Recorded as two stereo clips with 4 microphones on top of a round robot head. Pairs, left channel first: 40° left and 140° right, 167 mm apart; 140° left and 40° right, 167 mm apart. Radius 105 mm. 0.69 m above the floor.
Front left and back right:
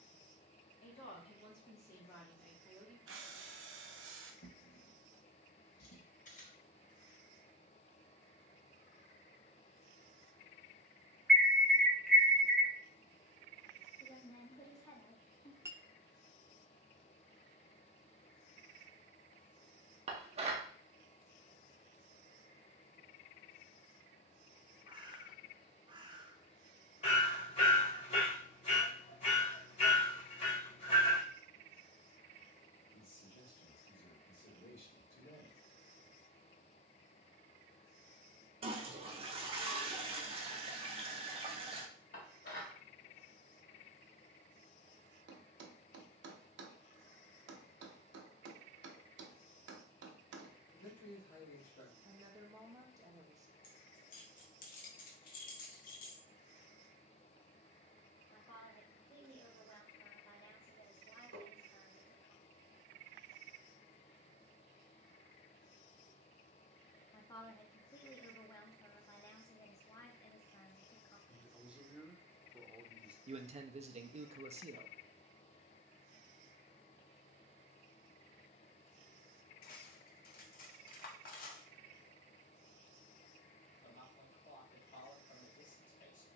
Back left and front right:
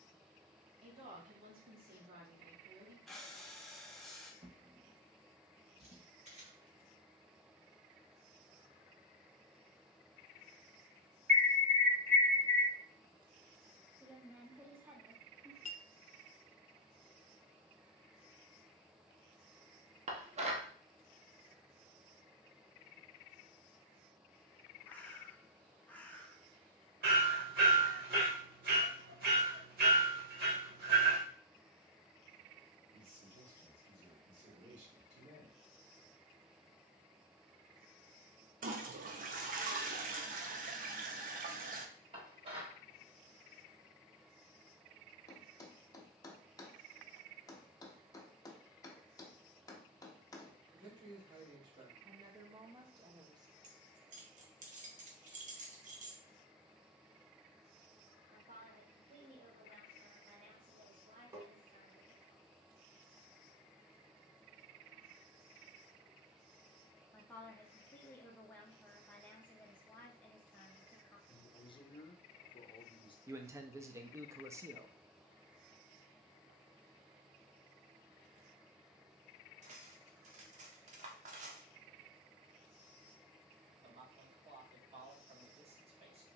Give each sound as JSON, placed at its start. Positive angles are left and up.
{"t": 0.8, "sound": "a woman speaking", "azimuth_deg": 0, "distance_m": 1.3}
{"t": 3.1, "sound": "breathing", "azimuth_deg": -135, "distance_m": 0.6}
{"t": 4.4, "sound": "a drawer", "azimuth_deg": 10, "distance_m": 1.3}
{"t": 6.2, "sound": "a camera shutter", "azimuth_deg": 0, "distance_m": 2.0}
{"t": 11.3, "sound": "an alarm", "azimuth_deg": -50, "distance_m": 1.9}
{"t": 14.0, "sound": "a woman speaking", "azimuth_deg": 15, "distance_m": 1.1}
{"t": 15.7, "sound": "a clink", "azimuth_deg": 155, "distance_m": 0.6}
{"t": 20.1, "sound": "dishes clattering", "azimuth_deg": -85, "distance_m": 0.8}
{"t": 24.9, "sound": "a bird", "azimuth_deg": -150, "distance_m": 0.7}
{"t": 27.0, "sound": "hammering", "azimuth_deg": -10, "distance_m": 1.8}
{"t": 32.9, "sound": "a man speaking", "azimuth_deg": -5, "distance_m": 2.0}
{"t": 38.6, "sound": "a toilet flushing", "azimuth_deg": -80, "distance_m": 0.6}
{"t": 42.1, "sound": "dishes clattering", "azimuth_deg": 10, "distance_m": 1.9}
{"t": 45.3, "sound": "a thud", "azimuth_deg": -150, "distance_m": 0.5}
{"t": 50.7, "sound": "a man speaking", "azimuth_deg": 15, "distance_m": 1.7}
{"t": 52.0, "sound": "a woman speaking", "azimuth_deg": -85, "distance_m": 1.0}
{"t": 53.6, "sound": "keys jangling", "azimuth_deg": 5, "distance_m": 0.9}
{"t": 58.3, "sound": "a woman speaking", "azimuth_deg": -10, "distance_m": 1.7}
{"t": 61.3, "sound": "tapping", "azimuth_deg": -115, "distance_m": 1.0}
{"t": 67.1, "sound": "a woman speaking", "azimuth_deg": 75, "distance_m": 0.7}
{"t": 71.3, "sound": "a man speaking", "azimuth_deg": 145, "distance_m": 0.8}
{"t": 73.3, "sound": "a man speaking", "azimuth_deg": -110, "distance_m": 0.6}
{"t": 79.6, "sound": "cutlery clinking", "azimuth_deg": 5, "distance_m": 0.7}
{"t": 83.8, "sound": "a man speaking", "azimuth_deg": 5, "distance_m": 1.4}